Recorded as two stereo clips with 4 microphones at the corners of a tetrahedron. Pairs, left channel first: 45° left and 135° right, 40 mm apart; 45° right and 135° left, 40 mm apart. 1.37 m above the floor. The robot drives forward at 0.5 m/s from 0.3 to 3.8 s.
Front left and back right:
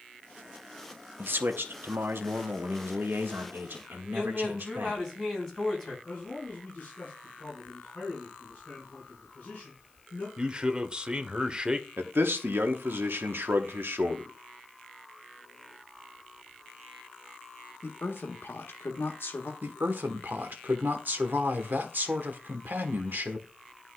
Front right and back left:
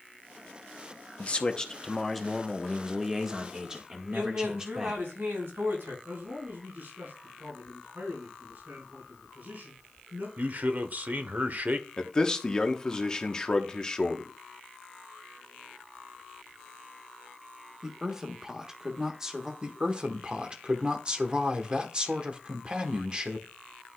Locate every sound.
1.2 s a man speaking: 100° right, 0.7 m; by 5.0 s 155° right, 1.6 m
4.1 s a man speaking: 125° left, 4 m
6.0 s a man speaking: 100° left, 4.5 m
10.4 s a man speaking: 165° left, 0.8 m
12.0 s a man speaking: 120° right, 1.0 m
17.8 s a woman speaking: 55° left, 1.0 m
19.6 s a woman speaking: 160° right, 1.1 m